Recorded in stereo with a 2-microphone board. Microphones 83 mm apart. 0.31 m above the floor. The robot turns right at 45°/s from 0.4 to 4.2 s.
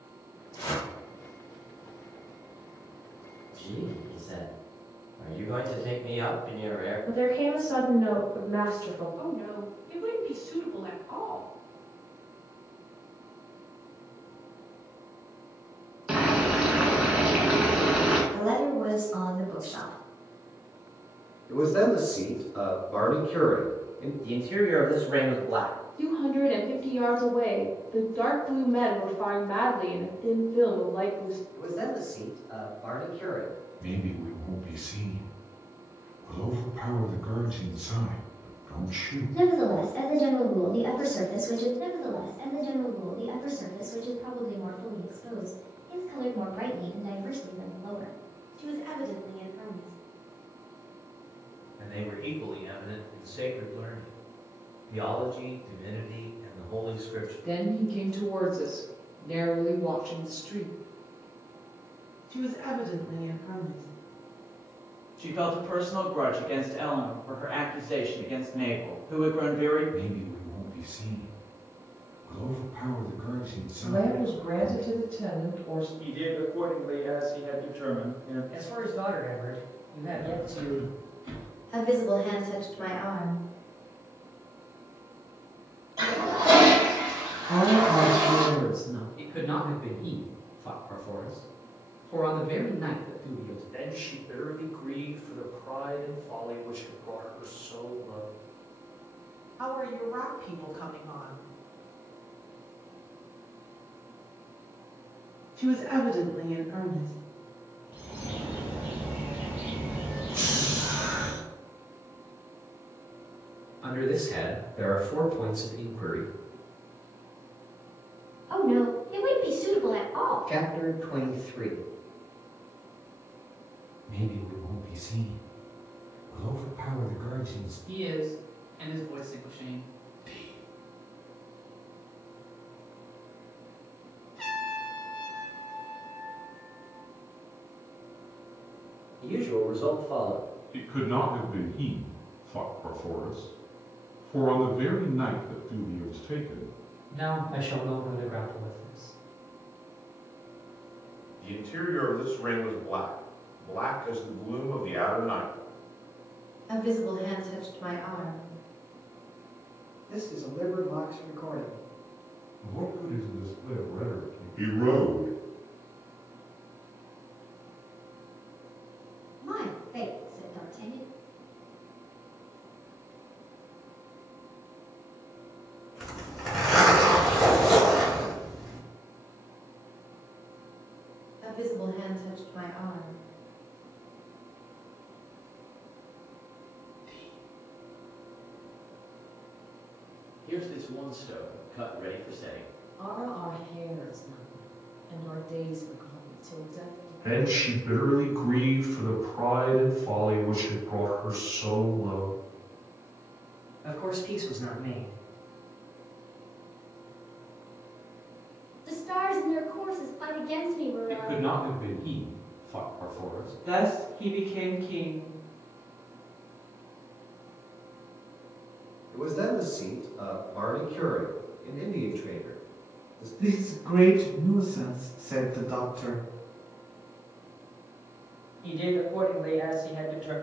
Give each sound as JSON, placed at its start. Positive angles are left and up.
{"t": 0.6, "sound": "a whoosh", "side_deg": 55, "distance_m": 1.1}
{"t": 3.6, "sound": "a man speaking", "side_deg": 10, "distance_m": 1.8}
{"t": 7.1, "sound": "a woman speaking", "side_deg": -35, "distance_m": 1.3}
{"t": 9.2, "sound": "a woman speaking", "side_deg": 0, "distance_m": 1.8}
{"t": 16.1, "sound": "boiling", "side_deg": -15, "distance_m": 0.6}
{"t": 18.3, "sound": "a woman speaking", "side_deg": -20, "distance_m": 1.1}
{"t": 21.5, "sound": "a man speaking", "side_deg": 5, "distance_m": 1.3}
{"t": 24.2, "sound": "a man speaking", "side_deg": -30, "distance_m": 1.9}
{"t": 26.0, "sound": "a woman speaking", "side_deg": 20, "distance_m": 0.8}
{"t": 31.5, "sound": "a man speaking", "side_deg": 10, "distance_m": 1.8}
{"t": 33.8, "sound": "a man speaking", "side_deg": -10, "distance_m": 1.0}
{"t": 39.3, "sound": "a woman speaking", "side_deg": 20, "distance_m": 1.5}
{"t": 41.8, "sound": "a woman speaking", "side_deg": -25, "distance_m": 2.0}
{"t": 48.6, "sound": "a woman speaking", "side_deg": -10, "distance_m": 0.9}
{"t": 51.8, "sound": "a man speaking", "side_deg": -35, "distance_m": 1.6}
{"t": 57.4, "sound": "a woman speaking", "side_deg": 5, "distance_m": 1.6}
{"t": 62.3, "sound": "a woman speaking", "side_deg": 25, "distance_m": 1.2}
{"t": 65.2, "sound": "a woman speaking", "side_deg": 5, "distance_m": 1.5}
{"t": 69.9, "sound": "a man speaking", "side_deg": -20, "distance_m": 0.9}
{"t": 73.8, "sound": "a woman speaking", "side_deg": 20, "distance_m": 1.5}
{"t": 76.0, "sound": "a man speaking", "side_deg": -30, "distance_m": 1.0}
{"t": 78.5, "sound": "a man speaking", "side_deg": -15, "distance_m": 1.2}
{"t": 80.1, "sound": "cutlery clinking", "side_deg": -50, "distance_m": 0.9}
{"t": 81.7, "sound": "a woman speaking", "side_deg": 15, "distance_m": 0.9}
{"t": 86.0, "sound": "a toilet flushing", "side_deg": -55, "distance_m": 1.1}
{"t": 87.5, "sound": "a woman speaking", "side_deg": -15, "distance_m": 1.5}
{"t": 89.2, "sound": "a man speaking", "side_deg": 20, "distance_m": 1.4}
{"t": 93.7, "sound": "a man speaking", "side_deg": 20, "distance_m": 1.0}
{"t": 99.6, "sound": "a woman speaking", "side_deg": -15, "distance_m": 1.0}
{"t": 105.6, "sound": "a woman speaking", "side_deg": -25, "distance_m": 1.6}
{"t": 107.9, "sound": "a bird", "side_deg": -25, "distance_m": 0.8}
{"t": 110.3, "sound": "laughter", "side_deg": -30, "distance_m": 1.4}
{"t": 113.8, "sound": "a man speaking", "side_deg": 0, "distance_m": 1.3}
{"t": 118.5, "sound": "a woman speaking", "side_deg": -25, "distance_m": 1.8}
{"t": 120.5, "sound": "a man speaking", "side_deg": 10, "distance_m": 1.1}
{"t": 124.1, "sound": "a man speaking", "side_deg": -35, "distance_m": 1.8}
{"t": 127.9, "sound": "a man speaking", "side_deg": -20, "distance_m": 1.0}
{"t": 130.3, "sound": "whispering", "side_deg": -10, "distance_m": 1.5}
{"t": 134.4, "sound": "a trumpet", "side_deg": 10, "distance_m": 0.7}
{"t": 139.2, "sound": "a man speaking", "side_deg": -5, "distance_m": 1.0}
{"t": 140.7, "sound": "a man speaking", "side_deg": 0, "distance_m": 1.5}
{"t": 147.1, "sound": "a man speaking", "side_deg": -15, "distance_m": 1.1}
{"t": 151.4, "sound": "a man speaking", "side_deg": 20, "distance_m": 0.9}
{"t": 156.7, "sound": "a woman speaking", "side_deg": 10, "distance_m": 1.0}
{"t": 160.1, "sound": "a man speaking", "side_deg": -25, "distance_m": 1.1}
{"t": 162.6, "sound": "a man speaking", "side_deg": 15, "distance_m": 1.9}
{"t": 164.6, "sound": "a man speaking", "side_deg": -30, "distance_m": 1.6}
{"t": 169.4, "sound": "a woman speaking", "side_deg": -10, "distance_m": 1.5}
{"t": 176.0, "sound": "a zipper", "side_deg": 0, "distance_m": 1.0}
{"t": 181.4, "sound": "a woman speaking", "side_deg": -20, "distance_m": 1.1}
{"t": 187.1, "sound": "whispering", "side_deg": 15, "distance_m": 1.6}
{"t": 190.5, "sound": "a man speaking", "side_deg": -30, "distance_m": 1.3}
{"t": 193.0, "sound": "a woman speaking", "side_deg": 0, "distance_m": 0.9}
{"t": 197.2, "sound": "a man speaking", "side_deg": -40, "distance_m": 1.4}
{"t": 203.8, "sound": "a man speaking", "side_deg": 10, "distance_m": 1.6}
{"t": 208.9, "sound": "a woman speaking", "side_deg": -5, "distance_m": 0.9}
{"t": 211.1, "sound": "a man speaking", "side_deg": -35, "distance_m": 1.3}
{"t": 213.7, "sound": "a woman speaking", "side_deg": -25, "distance_m": 1.2}
{"t": 219.1, "sound": "a man speaking", "side_deg": 0, "distance_m": 1.6}
{"t": 223.4, "sound": "a man speaking", "side_deg": -20, "distance_m": 1.0}
{"t": 228.6, "sound": "a man speaking", "side_deg": -15, "distance_m": 1.0}